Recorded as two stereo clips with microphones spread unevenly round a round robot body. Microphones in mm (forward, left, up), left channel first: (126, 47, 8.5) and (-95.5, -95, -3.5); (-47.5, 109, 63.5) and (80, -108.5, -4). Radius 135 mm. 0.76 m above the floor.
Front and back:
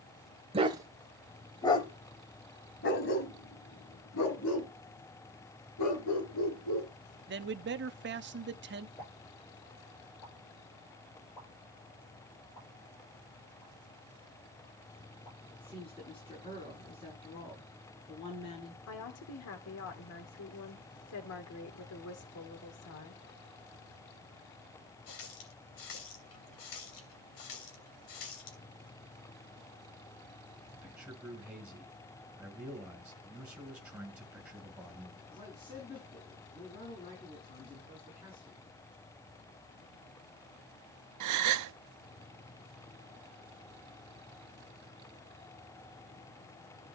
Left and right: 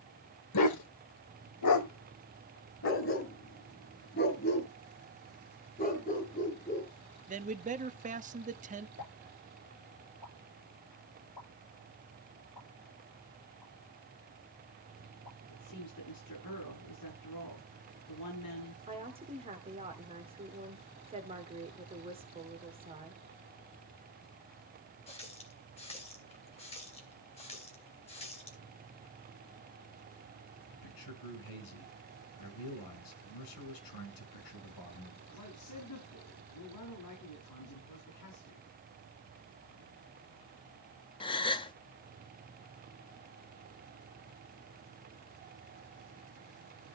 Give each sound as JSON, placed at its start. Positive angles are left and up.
{"t": 0.5, "sound": "a dog barking", "azimuth_deg": 145, "distance_m": 1.2}
{"t": 7.3, "sound": "a man speaking", "azimuth_deg": -105, "distance_m": 0.9}
{"t": 9.0, "sound": "a pop", "azimuth_deg": 105, "distance_m": 9.5}
{"t": 15.5, "sound": "a woman speaking", "azimuth_deg": 105, "distance_m": 9.0}
{"t": 18.9, "sound": "a woman speaking", "azimuth_deg": 5, "distance_m": 2.5}
{"t": 25.1, "sound": "a running tap", "azimuth_deg": 50, "distance_m": 3.0}
{"t": 30.7, "sound": "a man speaking", "azimuth_deg": 125, "distance_m": 4.5}
{"t": 35.3, "sound": "a man speaking", "azimuth_deg": 105, "distance_m": 7.0}
{"t": 41.2, "sound": "a gasp", "azimuth_deg": -160, "distance_m": 0.6}